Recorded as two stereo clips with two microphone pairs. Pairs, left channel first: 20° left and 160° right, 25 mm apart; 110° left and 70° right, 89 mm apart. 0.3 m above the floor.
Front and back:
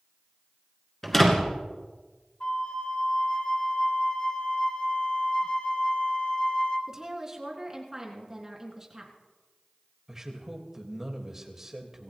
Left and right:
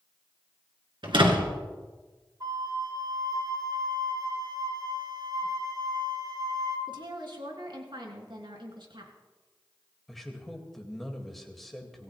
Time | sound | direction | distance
1.0 | a door slam | 60° right | 2.5 m
2.4 | a flute | 30° right | 2.0 m
6.9 | a woman speaking | 95° right | 3 m
10.1 | a man speaking | 170° right | 1.5 m